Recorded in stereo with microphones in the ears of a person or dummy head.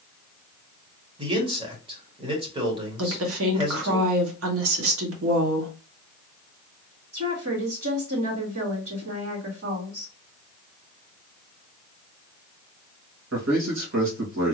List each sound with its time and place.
1.2 s a man speaking: 30° right (ahead or behind), 1.3 m
3.0 s a woman speaking: 85° right, 0.9 m
7.1 s a woman speaking: 55° right (ahead or behind), 2.5 m
13.3 s a man speaking: 80° right, 2 m